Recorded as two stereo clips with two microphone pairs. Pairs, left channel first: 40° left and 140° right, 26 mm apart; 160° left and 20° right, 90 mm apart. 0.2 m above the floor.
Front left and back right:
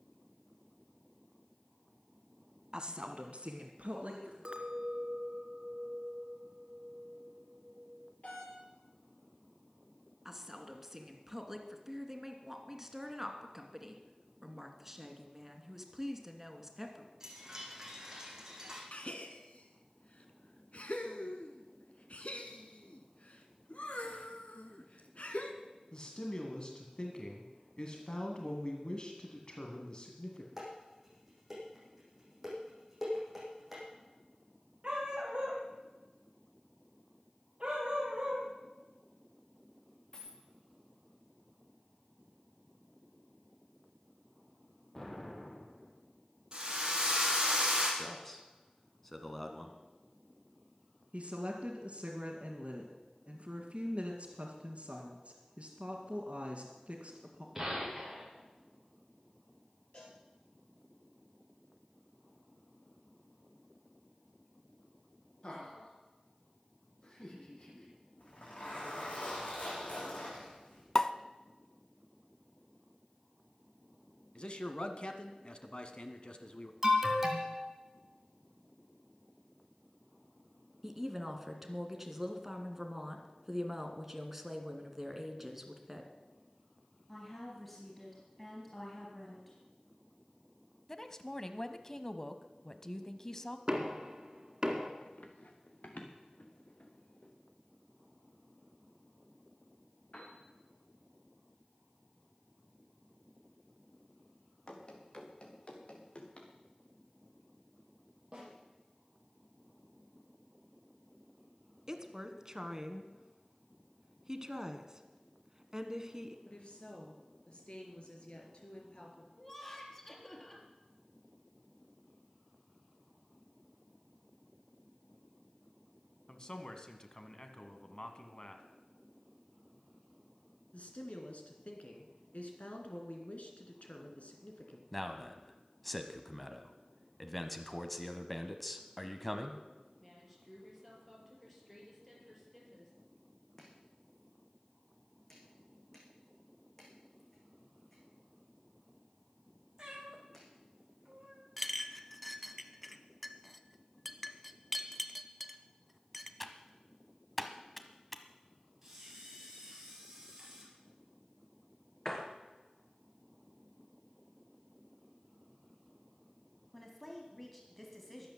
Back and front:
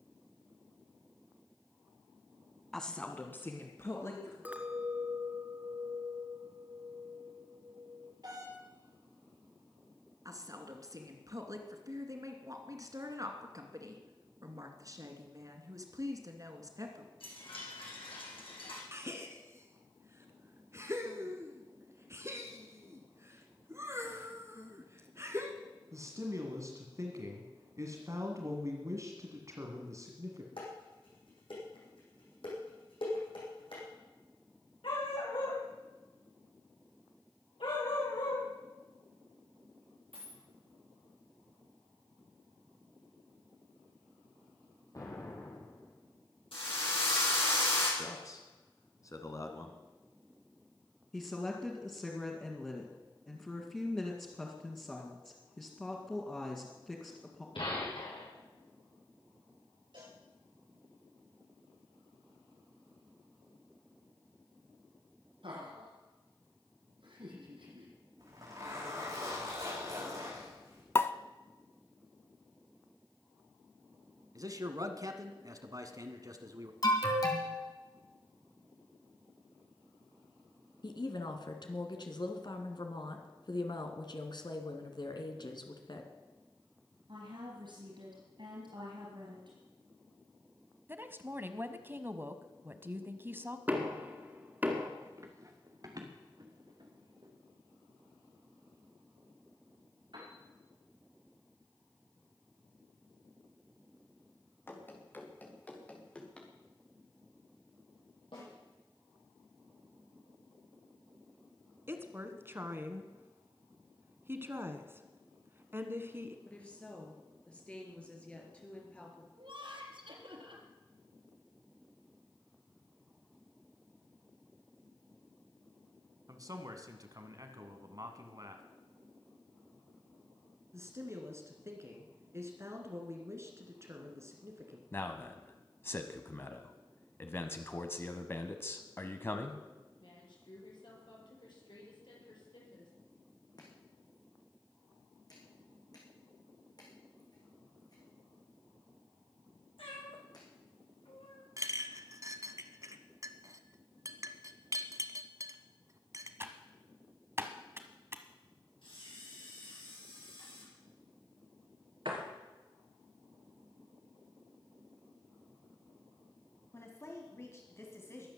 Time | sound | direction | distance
2.7 | a woman speaking | 115° right | 1.1 m
4.5 | a clink | 90° right | 1.5 m
8.2 | a doorbell | 20° left | 6 m
10.2 | a woman speaking | 65° right | 2 m
17.2 | a chime | 155° left | 4 m
18.9 | a gasp | 30° left | 1.7 m
25.9 | a man speaking | 5° left | 1.9 m
30.6 | dishes clattering | 140° left | 7 m
34.8 | a dog barking | 165° left | 5.5 m
40.1 | a dropped coin | 10° right | 8 m
45.0 | an explosion | 110° left | 3.5 m
46.5 | a drill | 165° left | 6 m
48.0 | a man speaking | 120° left | 1.9 m
51.1 | a woman speaking | 120° right | 1.9 m
57.5 | a gunshot | 140° left | 8 m
59.9 | a cowbell | 10° left | 8 m
65.4 | laughter | 5° right | 7 m
68.2 | a zipper | 30° left | 8.5 m
71.0 | a pop | 105° left | 0.7 m
74.3 | a man speaking | 10° left | 1.5 m
76.8 | an alarm | 155° left | 2.5 m
80.8 | a woman speaking | 145° left | 2.5 m
87.1 | a woman speaking | 45° right | 4 m
90.9 | a woman speaking | 5° right | 1.0 m
93.7 | knocking | 90° right | 2 m
95.0 | running footsteps | 40° left | 2.5 m
100.1 | a piano | 10° left | 5 m
104.7 | running footsteps | 95° left | 3.5 m
108.3 | a snare drum | 160° left | 9 m
111.9 | a woman speaking | 80° right | 1.6 m
116.5 | a woman speaking | 85° left | 4 m
119.3 | laughter | 30° right | 4 m
126.3 | a man speaking | 5° right | 1.8 m
130.7 | a man speaking | 30° left | 2.5 m
134.9 | a man speaking | 130° left | 1.1 m
140.0 | a woman speaking | 130° left | 5.5 m
143.6 | chopping | 120° left | 4.5 m
149.8 | a cat meowing | 155° left | 3 m
151.6 | a clink | 50° right | 1.0 m
156.4 | typing on a keyboard | 50° right | 1.2 m
158.8 | a camera shutter | 145° left | 5 m
162.1 | a door slam | 25° right | 3 m
166.7 | a woman speaking | 125° left | 1.9 m